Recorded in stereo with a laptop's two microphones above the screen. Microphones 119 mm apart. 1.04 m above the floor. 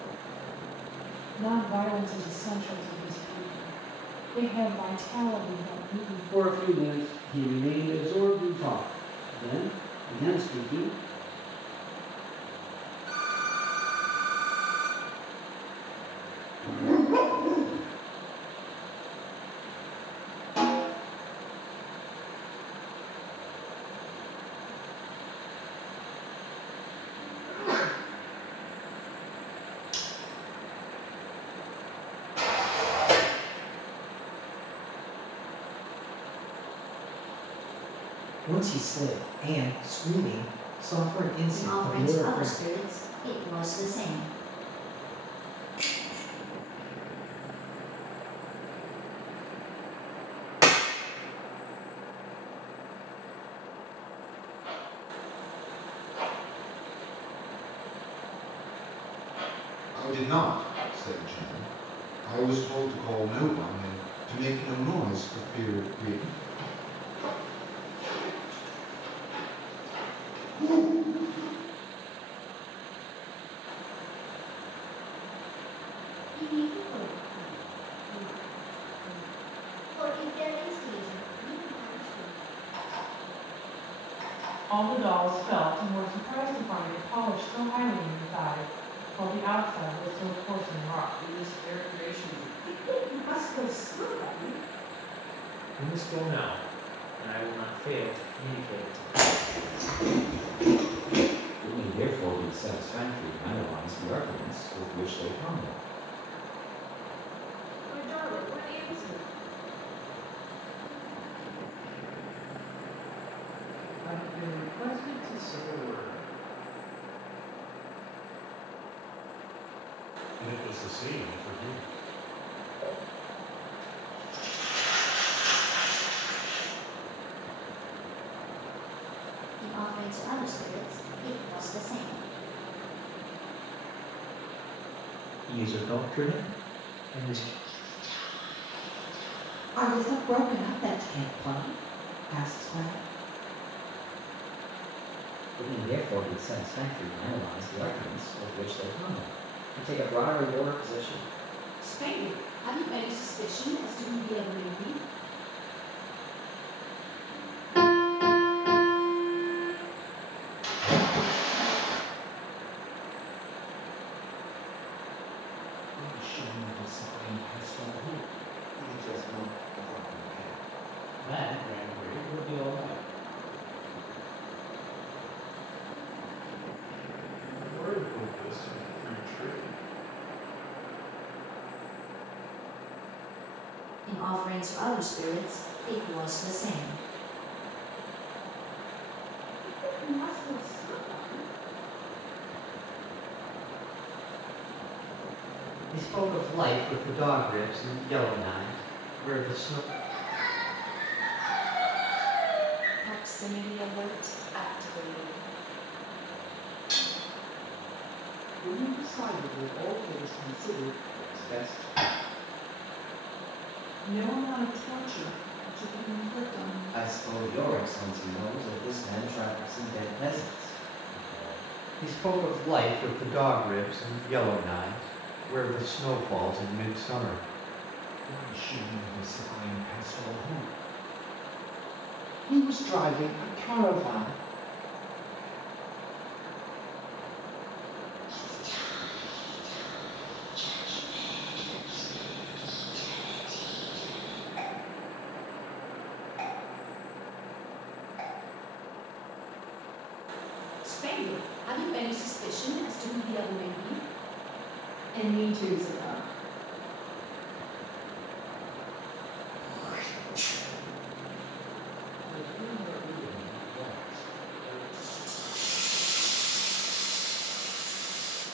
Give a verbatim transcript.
Nonviolence is essential to these people. They have vitality that we need. For a few minutes, he remained absorbed in thought. Then, again speaking, once he slid, and, screaming, sought for an instant of the other, other spirits, it was the same. I did not, said Jen. I was told to call no one and to make no noise for fear of grief. All the dolls felt and were surprised to find it polished so highly inside, while the outside was so coarse and rough. In this fair creation, you must feel somebody. We must go now, and I will not fail to communicate it to them. It may therefore be satisfactory to analyze the arguments with which they come. My darling, what answer? I have been requested to say a word. And it was the same for you. In offering to other spirits, it was the same. He is a doctor now, and is... Are you so broken up that you can't play? Asks Crab. It may therefore be satisfactory to analyze the arguments with which they come, and take a broader and bolder position. Spanky, have you any suspicion as to who the other may be? Will you show me this green-pen stronghold? Will you just not drop your pen? That, Grandberry, will be all right. I'm worried about this and free trade. In offering to other spirits, it was the same. You must know somebody. They spoke of life with the dog ribs and yellow knives, where the snow... Proximity alert activated. When you have decided that all things considered, what is best? No amount of torture that you can inflict on him. I suppose your Excellency knows that this man traffics in dead peasants. No. They spoke of life with the dog ribs and yellow knives, where the snow falls in midsummer. Why show you this green-pen stronghold? He was driving a caravan. Spangle, have you any suspicion as to who the other may be? And me too, Zadar. My friend got rid of him at last, right?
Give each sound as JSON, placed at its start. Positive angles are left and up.
{"t": 1.4, "sound": "a woman speaking", "side_deg": 45, "distance_m": 0.8}
{"t": 6.3, "sound": "a man speaking", "side_deg": -25, "distance_m": 0.7}
{"t": 13.1, "sound": "a phone ringing", "side_deg": -20, "distance_m": 1.0}
{"t": 16.6, "sound": "a dog barking", "side_deg": -10, "distance_m": 0.5}
{"t": 20.6, "sound": "a snare drum", "side_deg": 0, "distance_m": 0.9}
{"t": 27.5, "sound": "a sneeze", "side_deg": 25, "distance_m": 1.3}
{"t": 29.9, "sound": "scissors", "side_deg": 35, "distance_m": 0.8}
{"t": 32.4, "sound": "a sliding door", "side_deg": -70, "distance_m": 0.8}
{"t": 38.5, "sound": "a man speaking", "side_deg": -30, "distance_m": 0.7}
{"t": 41.5, "sound": "a woman speaking", "side_deg": -5, "distance_m": 0.8}
{"t": 45.8, "sound": "keys jangling", "side_deg": 55, "distance_m": 0.6}
{"t": 50.6, "sound": "a clap", "side_deg": -30, "distance_m": 0.6}
{"t": 54.6, "sound": "a zipper", "side_deg": -50, "distance_m": 0.9}
{"t": 59.9, "sound": "a man speaking", "side_deg": 0, "distance_m": 1.7}
{"t": 66.2, "sound": "a zipper", "side_deg": -65, "distance_m": 0.6}
{"t": 70.6, "sound": "a shout", "side_deg": -40, "distance_m": 0.6}
{"t": 76.3, "sound": "a woman speaking", "side_deg": 5, "distance_m": 1.6}
{"t": 82.7, "sound": "an alarm clock", "side_deg": 35, "distance_m": 1.2}
{"t": 84.7, "sound": "a woman speaking", "side_deg": 5, "distance_m": 1.5}
{"t": 91.2, "sound": "a man speaking", "side_deg": 15, "distance_m": 0.7}
{"t": 92.6, "sound": "a woman speaking", "side_deg": 70, "distance_m": 1.3}
{"t": 95.8, "sound": "a man speaking", "side_deg": -30, "distance_m": 0.6}
{"t": 99.1, "sound": "chewing", "side_deg": -15, "distance_m": 0.5}
{"t": 101.6, "sound": "a man speaking", "side_deg": 25, "distance_m": 0.9}
{"t": 107.9, "sound": "a woman speaking", "side_deg": -15, "distance_m": 0.6}
{"t": 114.0, "sound": "a man speaking", "side_deg": -20, "distance_m": 0.6}
{"t": 120.4, "sound": "a man speaking", "side_deg": -50, "distance_m": 1.1}
{"t": 122.8, "sound": "crumpling", "side_deg": -25, "distance_m": 1.0}
{"t": 129.6, "sound": "a woman speaking", "side_deg": -55, "distance_m": 1.2}
{"t": 135.5, "sound": "a man speaking", "side_deg": 35, "distance_m": 0.6}
{"t": 137.6, "sound": "whispering", "side_deg": 40, "distance_m": 0.6}
{"t": 139.8, "sound": "a woman speaking", "side_deg": 35, "distance_m": 0.8}
{"t": 145.6, "sound": "a man speaking", "side_deg": -65, "distance_m": 0.6}
{"t": 149.8, "sound": "a man speaking", "side_deg": -55, "distance_m": 0.7}
{"t": 151.8, "sound": "a woman speaking", "side_deg": 70, "distance_m": 0.9}
{"t": 157.8, "sound": "a piano", "side_deg": 10, "distance_m": 0.9}
{"t": 160.6, "sound": "a splash", "side_deg": 5, "distance_m": 1.6}
{"t": 165.9, "sound": "a man speaking", "side_deg": 55, "distance_m": 1.2}
{"t": 168.8, "sound": "a man speaking", "side_deg": 75, "distance_m": 1.0}
{"t": 171.2, "sound": "a man speaking", "side_deg": 0, "distance_m": 0.8}
{"t": 177.4, "sound": "a man speaking", "side_deg": 25, "distance_m": 1.2}
{"t": 184.1, "sound": "a woman speaking", "side_deg": -25, "distance_m": 0.8}
{"t": 189.6, "sound": "a woman speaking", "side_deg": 50, "distance_m": 0.6}
{"t": 195.9, "sound": "a man speaking", "side_deg": -5, "distance_m": 1.7}
{"t": 199.9, "sound": "laughter", "side_deg": 10, "distance_m": 1.5}
{"t": 203.0, "sound": "a woman speaking", "side_deg": 15, "distance_m": 0.8}
{"t": 206.9, "sound": "dishes clattering", "side_deg": -40, "distance_m": 0.9}
{"t": 208.6, "sound": "a woman speaking", "side_deg": -15, "distance_m": 0.7}
{"t": 212.0, "sound": "tapping", "side_deg": 0, "distance_m": 1.8}
{"t": 214.1, "sound": "a woman speaking", "side_deg": 70, "distance_m": 1.0}
{"t": 216.9, "sound": "a man speaking", "side_deg": 45, "distance_m": 0.8}
{"t": 222.0, "sound": "a man speaking", "side_deg": 0, "distance_m": 0.7}
{"t": 228.3, "sound": "a man speaking", "side_deg": -25, "distance_m": 0.8}
{"t": 232.5, "sound": "a woman speaking", "side_deg": 45, "distance_m": 0.6}
{"t": 238.3, "sound": "whispering", "side_deg": -5, "distance_m": 1.5}
{"t": 244.6, "sound": "a pop", "side_deg": 10, "distance_m": 1.3}
{"t": 250.8, "sound": "a woman speaking", "side_deg": -5, "distance_m": 0.6}
{"t": 255.1, "sound": "a woman speaking", "side_deg": -40, "distance_m": 1.0}
{"t": 259.6, "sound": "throat clearing", "side_deg": -60, "distance_m": 1.1}
{"t": 262.3, "sound": "a man speaking", "side_deg": 5, "distance_m": 1.7}
{"t": 264.9, "sound": "a running tap", "side_deg": -35, "distance_m": 0.6}